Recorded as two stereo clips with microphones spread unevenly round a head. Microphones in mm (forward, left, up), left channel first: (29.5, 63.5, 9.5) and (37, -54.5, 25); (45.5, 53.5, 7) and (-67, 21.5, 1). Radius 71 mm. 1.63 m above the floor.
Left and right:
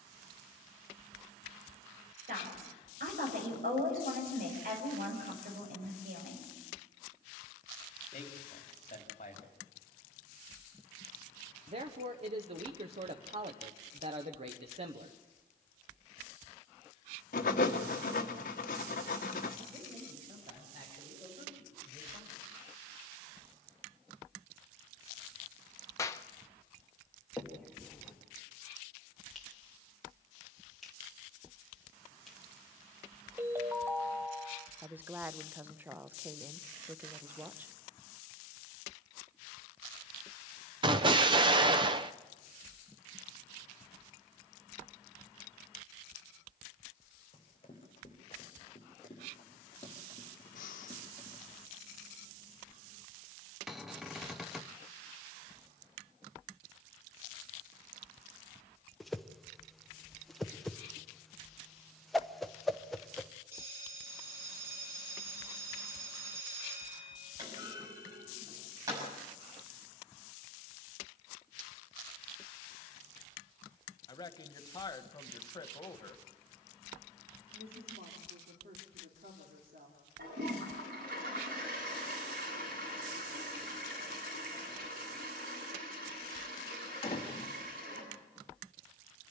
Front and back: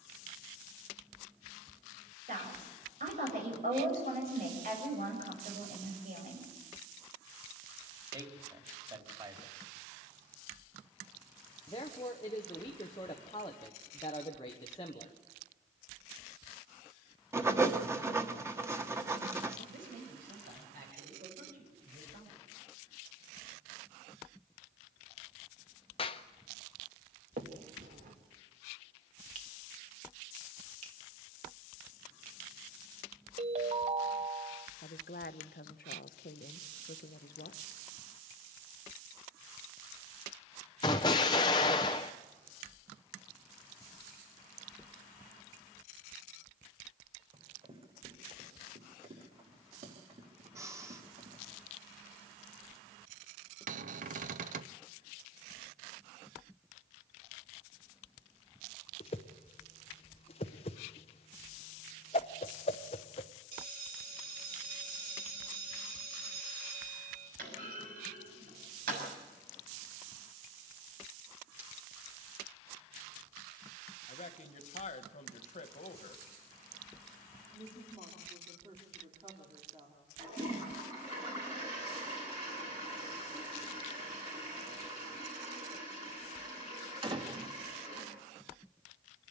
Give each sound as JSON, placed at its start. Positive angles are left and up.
{"t": 2.3, "sound": "a woman speaking", "azimuth_deg": -120, "distance_m": 7.0}
{"t": 8.1, "sound": "a man speaking", "azimuth_deg": 140, "distance_m": 3.5}
{"t": 11.7, "sound": "a man speaking", "azimuth_deg": -50, "distance_m": 1.1}
{"t": 17.3, "sound": "writing", "azimuth_deg": 130, "distance_m": 1.4}
{"t": 19.7, "sound": "a man speaking", "azimuth_deg": -145, "distance_m": 7.0}
{"t": 26.0, "sound": "a clap", "azimuth_deg": 30, "distance_m": 0.9}
{"t": 27.4, "sound": "a finger snap", "azimuth_deg": -175, "distance_m": 2.0}
{"t": 33.4, "sound": "a ringtone", "azimuth_deg": -150, "distance_m": 0.6}
{"t": 34.8, "sound": "a woman speaking", "azimuth_deg": -10, "distance_m": 0.7}
{"t": 40.8, "sound": "an explosion", "azimuth_deg": -45, "distance_m": 0.7}
{"t": 47.3, "sound": "running footsteps", "azimuth_deg": 155, "distance_m": 6.0}
{"t": 50.5, "sound": "breathing", "azimuth_deg": 130, "distance_m": 1.6}
{"t": 53.7, "sound": "a cupboard door", "azimuth_deg": -170, "distance_m": 0.7}
{"t": 59.0, "sound": "a whoosh", "azimuth_deg": 0, "distance_m": 0.7}
{"t": 63.5, "sound": "a bell", "azimuth_deg": -160, "distance_m": 6.5}
{"t": 67.4, "sound": "a clunk", "azimuth_deg": -155, "distance_m": 6.5}
{"t": 71.6, "sound": "breaking glass", "azimuth_deg": -90, "distance_m": 2.0}
{"t": 74.1, "sound": "a man speaking", "azimuth_deg": 35, "distance_m": 1.4}
{"t": 77.5, "sound": "a woman speaking", "azimuth_deg": -100, "distance_m": 3.0}
{"t": 80.2, "sound": "a toilet flushing", "azimuth_deg": -100, "distance_m": 8.0}
{"t": 87.0, "sound": "a door slam", "azimuth_deg": 155, "distance_m": 2.0}